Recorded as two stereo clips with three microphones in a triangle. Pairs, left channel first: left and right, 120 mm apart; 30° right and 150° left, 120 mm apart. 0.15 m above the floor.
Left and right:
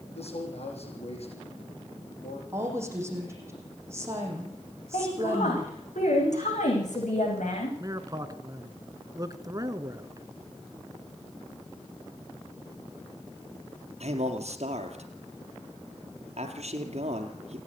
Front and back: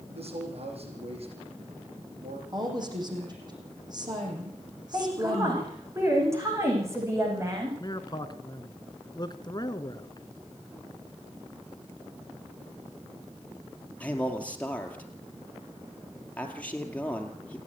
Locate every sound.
0.1 s a man speaking: 120° left, 7.5 m
2.5 s a woman speaking: 155° right, 7 m
4.9 s a woman speaking: 85° left, 10 m
7.8 s a man speaking: 50° right, 1.5 m
14.0 s a man speaking: 110° right, 3 m